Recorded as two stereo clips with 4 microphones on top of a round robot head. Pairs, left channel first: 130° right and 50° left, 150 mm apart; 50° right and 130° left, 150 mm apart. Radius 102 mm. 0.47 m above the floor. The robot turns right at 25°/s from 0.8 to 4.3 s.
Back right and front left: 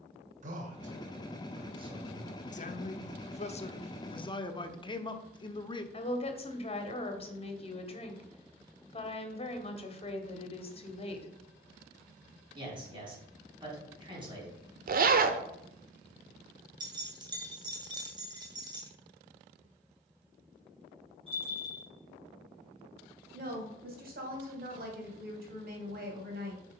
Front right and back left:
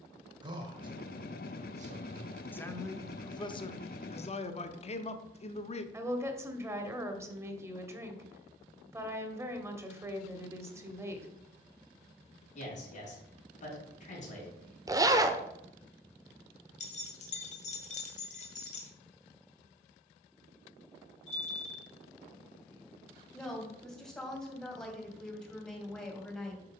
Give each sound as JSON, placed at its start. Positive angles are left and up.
{"t": 0.4, "sound": "a man speaking", "azimuth_deg": 75, "distance_m": 2.5}
{"t": 2.5, "sound": "a man speaking", "azimuth_deg": -125, "distance_m": 1.0}
{"t": 5.9, "sound": "a woman speaking", "azimuth_deg": -165, "distance_m": 1.5}
{"t": 12.6, "sound": "a man speaking", "azimuth_deg": -10, "distance_m": 4.5}
{"t": 14.9, "sound": "a zipper", "azimuth_deg": 65, "distance_m": 0.8}
{"t": 16.8, "sound": "keys jangling", "azimuth_deg": -10, "distance_m": 1.6}
{"t": 21.3, "sound": "a bell", "azimuth_deg": 0, "distance_m": 5.0}
{"t": 23.3, "sound": "a woman speaking", "azimuth_deg": 35, "distance_m": 2.5}